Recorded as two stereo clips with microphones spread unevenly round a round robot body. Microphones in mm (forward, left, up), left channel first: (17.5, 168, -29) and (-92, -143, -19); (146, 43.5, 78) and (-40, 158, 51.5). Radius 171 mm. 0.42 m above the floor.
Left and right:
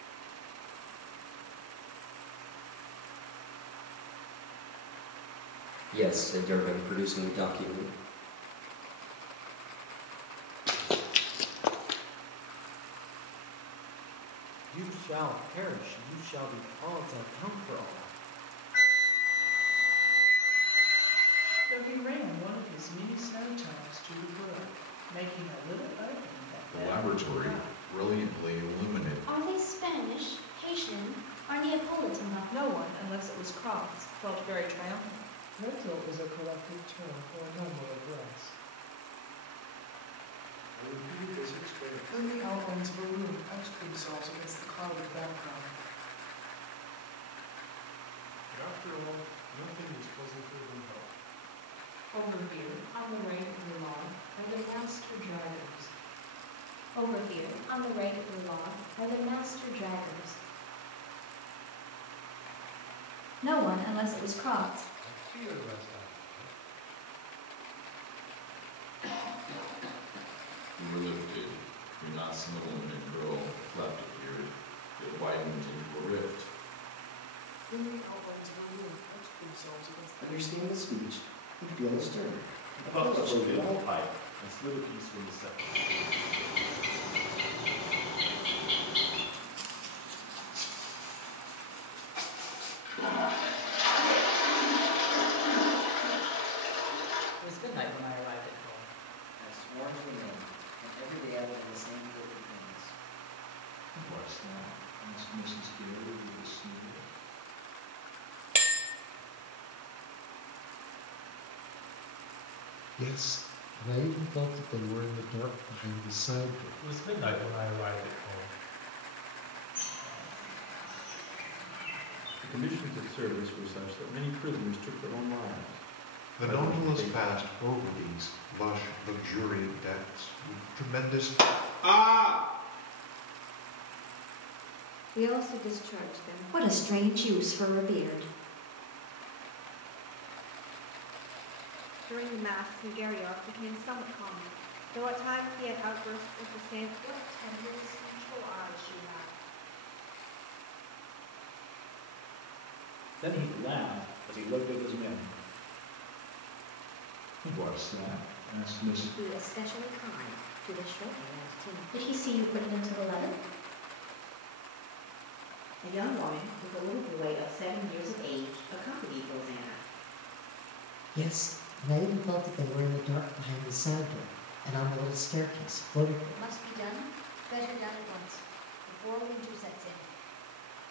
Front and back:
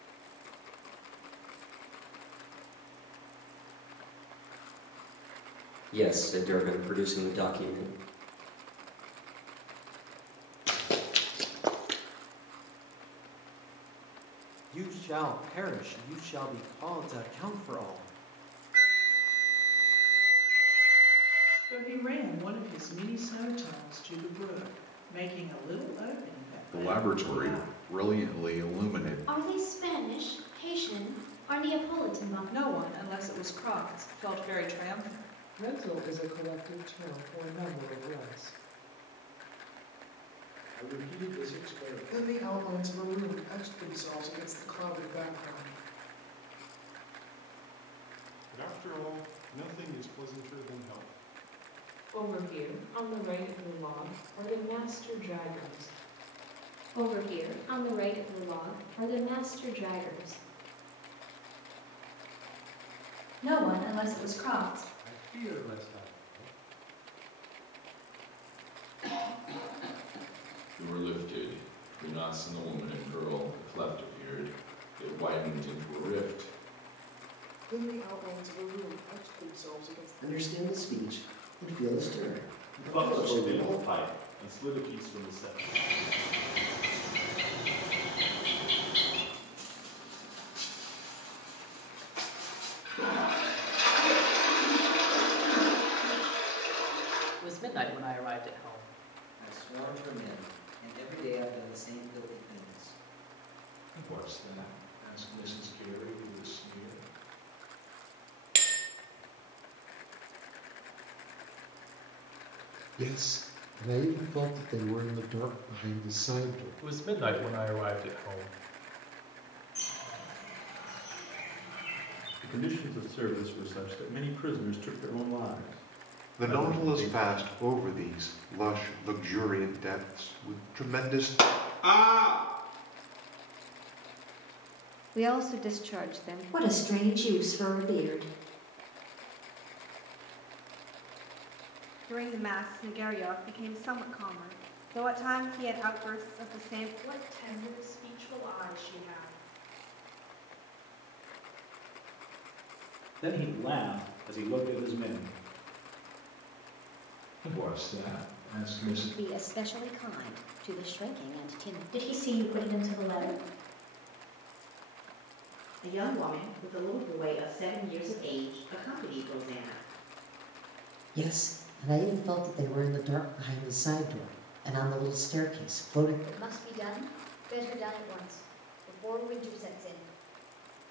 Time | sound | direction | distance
5.9 | a man speaking | 60° right | 1.2 m
10.7 | running footsteps | 35° right | 0.8 m
14.7 | a man speaking | 140° right | 0.8 m
18.7 | a flute | 70° left | 1.9 m
21.7 | a woman speaking | 60° right | 3 m
26.7 | a man speaking | 60° left | 0.9 m
29.3 | a woman speaking | 75° right | 2 m
32.5 | a woman speaking | 25° right | 1.1 m
35.6 | a woman speaking | 50° right | 1.3 m
40.8 | a man speaking | 130° right | 1.2 m
42.1 | a woman speaking | 15° right | 2 m
48.5 | a man speaking | 65° right | 1.2 m
52.1 | a woman speaking | 90° right | 2 m
56.9 | a woman speaking | 55° right | 3.5 m
63.4 | a woman speaking | 110° right | 1.8 m
65.0 | a man speaking | 170° right | 1.7 m
69.0 | a cough | 50° right | 1.6 m
70.8 | a man speaking | 65° right | 3 m
77.7 | a woman speaking | 80° left | 1.3 m
80.2 | a man speaking | 45° right | 3 m
82.8 | a man speaking | 70° right | 3 m
85.6 | a bird | 20° right | 2 m
89.3 | footsteps | 175° right | 0.7 m
92.8 | a toilet flushing | straight ahead | 1.3 m
97.4 | a man speaking | 75° left | 1.3 m
99.4 | a man speaking | 55° right | 3 m
104.0 | a man speaking | 35° right | 2.5 m
108.5 | a bell | 165° left | 0.6 m
113.0 | a man speaking | 100° left | 0.9 m
116.8 | a man speaking | 65° left | 1.8 m
119.8 | a bird | 50° right | 1.9 m
122.4 | a man speaking | 45° right | 1.5 m
126.4 | a man speaking | 75° left | 1.1 m
131.4 | a scream | 50° right | 2.5 m
135.2 | a woman speaking | 80° left | 0.8 m
136.5 | a woman speaking | 110° right | 1.1 m
142.1 | a woman speaking | 140° right | 0.7 m
147.0 | a woman speaking | 35° right | 3 m
153.2 | a man speaking | 105° right | 1.4 m
157.4 | a man speaking | 80° right | 1.3 m
159.2 | a woman speaking | straight ahead | 0.7 m
161.9 | a woman speaking | 55° right | 2.5 m
165.8 | a woman speaking | 45° right | 2.5 m
171.2 | a man speaking | 125° left | 1.3 m
176.2 | a woman speaking | 120° right | 1.5 m